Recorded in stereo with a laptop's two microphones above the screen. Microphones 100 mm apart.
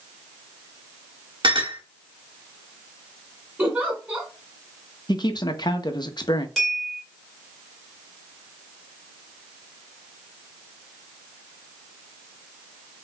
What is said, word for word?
He keeps an account of his experience.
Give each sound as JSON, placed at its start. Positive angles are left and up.
{"t": 1.4, "sound": "a clink", "side_deg": -60, "distance_m": 1.1}
{"t": 3.6, "sound": "a giggle", "side_deg": -20, "distance_m": 1.8}
{"t": 5.1, "sound": "a man speaking", "side_deg": 50, "distance_m": 0.6}
{"t": 6.6, "sound": "a bell", "side_deg": 5, "distance_m": 1.8}